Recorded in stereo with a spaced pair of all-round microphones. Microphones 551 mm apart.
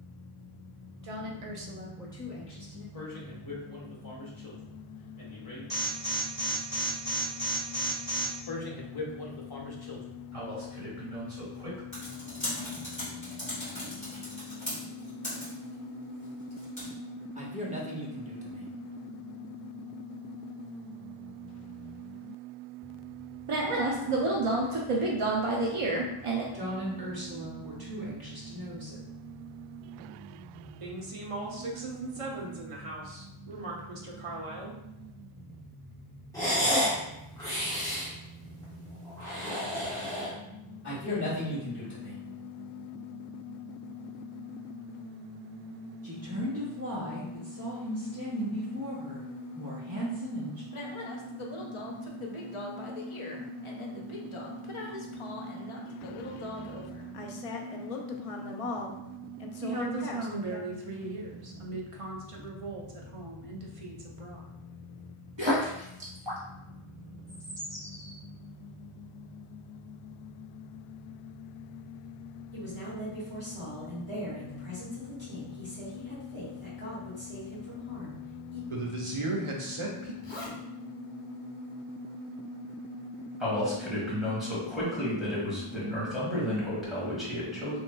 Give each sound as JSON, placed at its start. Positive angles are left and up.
{"t": 1.0, "sound": "a woman speaking", "side_deg": -75, "distance_m": 0.8}
{"t": 2.9, "sound": "a man speaking", "side_deg": 35, "distance_m": 1.0}
{"t": 5.7, "sound": "an alarm", "side_deg": -40, "distance_m": 1.2}
{"t": 8.5, "sound": "a man speaking", "side_deg": 45, "distance_m": 0.6}
{"t": 10.3, "sound": "a man speaking", "side_deg": -85, "distance_m": 1.7}
{"t": 11.9, "sound": "typing on a keyboard", "side_deg": 15, "distance_m": 1.5}
{"t": 17.4, "sound": "a man speaking", "side_deg": -15, "distance_m": 0.6}
{"t": 23.5, "sound": "a woman speaking", "side_deg": -65, "distance_m": 0.5}
{"t": 26.5, "sound": "a woman speaking", "side_deg": -40, "distance_m": 0.9}
{"t": 30.8, "sound": "a woman speaking", "side_deg": -75, "distance_m": 0.7}
{"t": 36.3, "sound": "breathing", "side_deg": 5, "distance_m": 1.2}
{"t": 40.8, "sound": "a man speaking", "side_deg": 20, "distance_m": 1.8}
{"t": 46.0, "sound": "a woman speaking", "side_deg": -30, "distance_m": 0.6}
{"t": 50.7, "sound": "a woman speaking", "side_deg": 60, "distance_m": 0.7}
{"t": 57.1, "sound": "a woman speaking", "side_deg": 85, "distance_m": 0.6}
{"t": 59.6, "sound": "a woman speaking", "side_deg": -70, "distance_m": 0.7}
{"t": 65.4, "sound": "a splash", "side_deg": -50, "distance_m": 1.1}
{"t": 67.3, "sound": "a bird", "side_deg": -70, "distance_m": 1.7}
{"t": 72.5, "sound": "a woman speaking", "side_deg": -40, "distance_m": 1.7}
{"t": 78.7, "sound": "a man speaking", "side_deg": -60, "distance_m": 0.7}
{"t": 80.2, "sound": "a zipper", "side_deg": 50, "distance_m": 0.9}
{"t": 83.4, "sound": "a man speaking", "side_deg": 0, "distance_m": 1.4}